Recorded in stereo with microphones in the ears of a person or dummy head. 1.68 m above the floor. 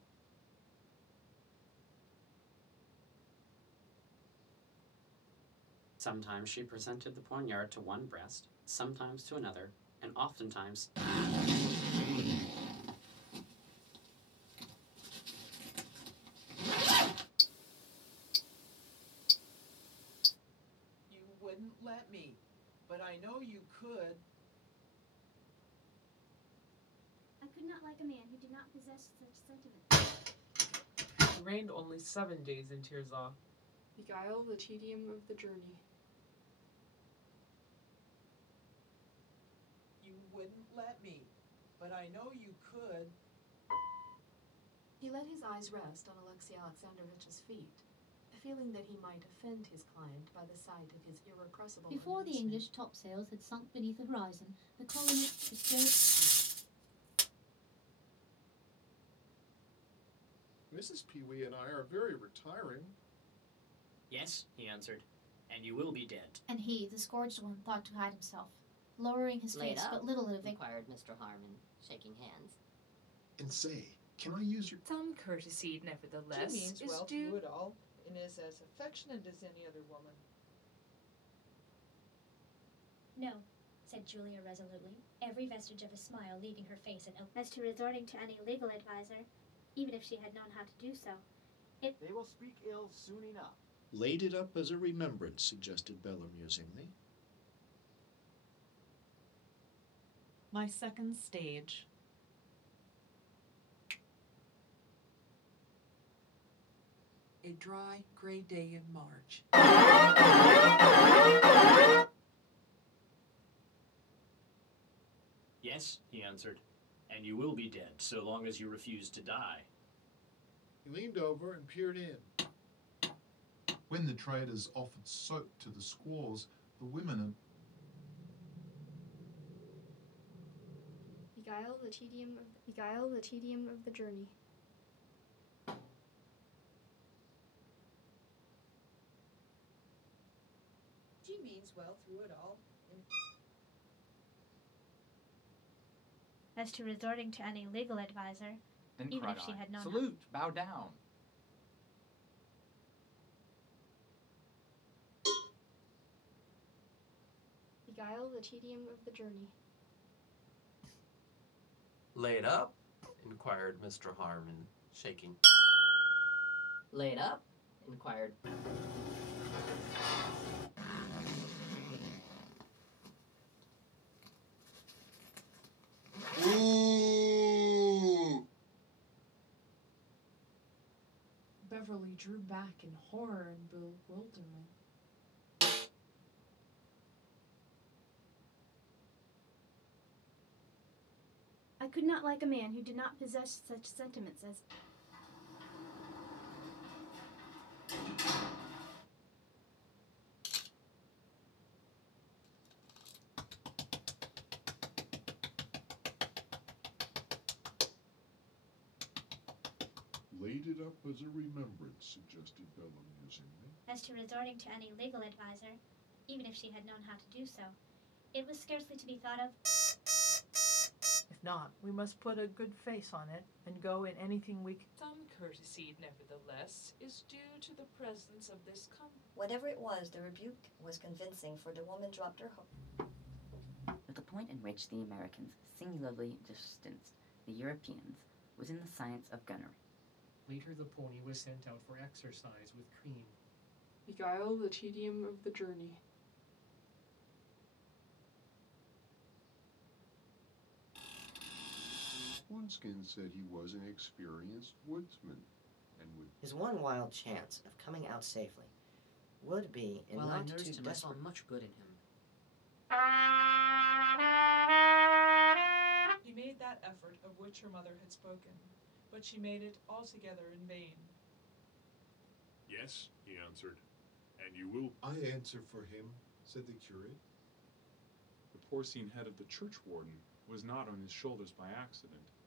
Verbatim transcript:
Sometimes she presented the poignard to one breast, sometimes to another, and oftentimes... You wouldn't let me, but I know you could. I could not like a man who did not possess such sentiments. He reigned only seven days in Tirzah. Beguile the tedium of the journey. You wouldn't let me, but I know you could. He let his eyes rest on Alexei Alexandrovich's feet, feeling that he might offend his client by the sight of his irrepressible Before the English topsails had sunk beneath the horizon, the colonists bestowed... Missus Pee-wee and I are very retiring. Yes, he answered, and you will be dead. And he, the scourged one, thought to hide himself, lowering his Laid face up, but little at a inquired Mister Harmon, shaking hands. And say, can I use your... Some courtesy, nevertheless, she means is well due... to it all, and is as affectionate as any other woman. No, said Julia resolutely, every vestige of a smile leaving her face and open. As to resorting to any legal advisor, even if she had known how to do so, it... They will speak ill soon enough. Laid it up as a remembrance, suggested Bella musingly. My second stage. A dry, gray day in March. Yes, he answered, and you will be dead so long as you refuse to die. He leaned over and peered in. When the traders offered soap to the squaws, the women and... Beguile the tedium of the, beguile the tedium of the journey. She means well through it all. And... As to resorting to any legal advisor, then even if she I, had known... Salute, how... bow down. Beguile the tedium of the journey. Laid up? Inquired Mister Harmon, shaking. Laid up? Inquired. Ooh. Beverly drew back in horror and bewilderment. I could not like a man who did not possess such sentiments as... Laid it up as a remembrance, suggested Bella musingly. As to resorting to any legal advisor, even if she had known how to do so, it was scarcely to be thought of... If not, we must put a good face on it and go in anything we can. Some courtesy, nevertheless, is due to the presence of this com... Whatever it was, the rebuke was convincing, for the woman dropped her hook. But the point in which the Americans singularly distanced the Europeans was in the science of gunnery. Later the pony was sent out for exercise with cream. Beguile the tedium of the journey. Oneskin said he was an experienced woodsman, and would... His one wild chance of coming out safely would be in well, not I nursed too him, I saw much good in him. He made that effort of which her mother had spoken, but she made it altogether in vain. Yes, he answered, and you will... I answer for him, said the curate. The porcine head of the churchwarden was not on his shoulders by accident.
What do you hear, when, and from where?
6.0 s a man speaking: 75° right (ahead or behind), 0.9 m
11.0 s a zipper: 35° right (ahead or behind), 1.0 m
17.4 s ticking: 25° left (ahead or behind), 0.6 m
21.1 s a woman speaking: 55° right (ahead or behind), 1.1 m
27.4 s a woman speaking: 65° right (ahead or behind), 1.4 m
29.9 s a door slam: 65° right (ahead or behind), 1.5 m
31.4 s a woman speaking: 10° left (ahead or behind), 1.3 m
34.0 s a woman speaking: 45° right (ahead or behind), 0.9 m
40.0 s a woman speaking: 55° right (ahead or behind), 1.1 m
43.7 s a piano: 60° left (ahead or behind), 0.9 m
45.0 s a woman speaking: 65° right (ahead or behind), 1.3 m
51.9 s a woman speaking: 40° right (ahead or behind), 1.3 m
54.9 s tape being pulled: 30° right (ahead or behind), 0.7 m
60.7 s a man speaking: 40° left (ahead or behind), 0.7 m
64.1 s a man speaking: 55° right (ahead or behind), 0.8 m
66.5 s a woman speaking: 35° right (ahead or behind), 1.0 m
69.5 s a woman speaking: 30° right (ahead or behind), 0.7 m
73.4 s a man speaking: 55° right (ahead or behind), 1.0 m
74.8 s a woman speaking: 55° right (ahead or behind), 1.1 m
76.3 s a woman speaking: 20° left (ahead or behind), 0.8 m
83.2 s a woman speaking: 55° right (ahead or behind), 1.4 m
87.3 s a woman speaking: 45° left (ahead or behind), 0.7 m
92.0 s a man speaking: 25° right (ahead or behind), 0.7 m
93.9 s a man speaking: 65° left (ahead or behind), 0.6 m
100.5 s a woman speaking: 35° right (ahead or behind), 0.6 m
103.9 s a finger snap: 20° right (ahead or behind), 0.9 m
107.4 s a woman speaking: 60° right (ahead or behind), 1.0 m
109.5 s an alarm: 30° left (ahead or behind), 1.1 m
115.6 s a man speaking: 45° right (ahead or behind), 0.9 m
120.8 s a man speaking: 40° left (ahead or behind), 0.6 m
122.4 s hammering: 30° left (ahead or behind), 1.0 m
123.9 s a man speaking: 55° right (ahead or behind), 1.6 m
127.5 s breathing: 40° right (ahead or behind), 1.5 m
131.4 s a woman speaking: 35° left (ahead or behind), 0.7 m
132.7 s a woman speaking: 45° left (ahead or behind), 0.5 m
135.7 s a thud: 10° left (ahead or behind), 1.7 m
141.2 s a woman speaking: 50° right (ahead or behind), 1.1 m
143.1 s a violin: 45° right (ahead or behind), 0.9 m
146.6 s a woman speaking: 5° right (ahead or behind), 0.5 m
149.0 s a man speaking: 10° right (ahead or behind), 0.8 m
155.2 s a cowbell: 30° right (ahead or behind), 1.7 m
157.9 s a woman speaking: 10° right (ahead or behind), 1.0 m
160.8 s a pop: 15° right (ahead or behind), 1.0 m
162.2 s a woman speaking: 60° left (ahead or behind), 0.8 m
165.4 s a bell: 45° right (ahead or behind), 0.6 m
166.9 s a woman speaking: 25° left (ahead or behind), 0.9 m
168.4 s a sliding door: 55° left (ahead or behind), 0.7 m
170.8 s a zipper: 10° left (ahead or behind), 0.5 m
176.4 s a shout: 65° right (ahead or behind), 0.6 m
181.6 s a woman speaking: 20° right (ahead or behind), 0.9 m
185.6 s a snare drum: 35° right (ahead or behind), 0.6 m
191.8 s a woman speaking: 30° right (ahead or behind), 0.5 m
194.7 s a sliding door: 15° left (ahead or behind), 1.4 m
200.4 s a camera shutter: 60° left (ahead or behind), 0.7 m
203.4 s a clap: 30° left (ahead or behind), 1.1 m
210.3 s a man speaking: 25° right (ahead or behind), 0.9 m
213.9 s a woman speaking: 55° right (ahead or behind), 1.4 m
219.7 s an alarm clock: 35° right (ahead or behind), 1.5 m
221.3 s a woman speaking: 10° left (ahead or behind), 0.6 m
225.0 s a woman speaking: 30° left (ahead or behind), 0.9 m
229.4 s a woman speaking: 15° left (ahead or behind), 1.2 m
232.7 s footsteps: 20° right (ahead or behind), 1.8 m; by 234.0 s 30° right (ahead or behind), 1.9 m
234.1 s a man speaking: 10° right (ahead or behind), 0.8 m
240.5 s a man speaking: 65° right (ahead or behind), 1.3 m
244.1 s a woman speaking: 5° left (ahead or behind), 1.0 m
250.9 s a squeak: centre (ahead or behind), 1.9 m
252.5 s a man speaking: 15° right (ahead or behind), 0.8 m
256.4 s a man speaking: 40° right (ahead or behind), 0.7 m
260.1 s a man speaking: 65° left (ahead or behind), 0.8 m
262.9 s a trumpet: 40° right (ahead or behind), 1.1 m
266.2 s a woman speaking: 55° right (ahead or behind), 1.4 m
272.7 s a man speaking: 40° left (ahead or behind), 0.6 m
275.0 s a man speaking: 65° right (ahead or behind), 1.2 m
278.5 s a man speaking: 55° right (ahead or behind), 0.7 m